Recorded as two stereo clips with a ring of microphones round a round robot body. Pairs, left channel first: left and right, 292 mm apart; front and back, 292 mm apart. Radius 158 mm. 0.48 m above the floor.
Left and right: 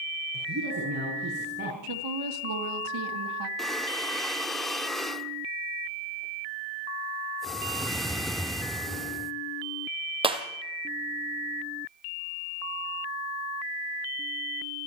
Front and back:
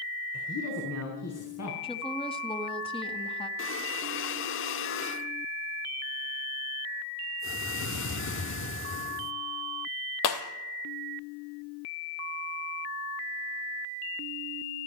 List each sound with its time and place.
0.3 s a woman speaking: 35° right, 6 m
1.8 s a woman speaking: 70° right, 3 m
3.6 s breathing: straight ahead, 1.0 m
10.2 s breaking glass: 15° right, 2.5 m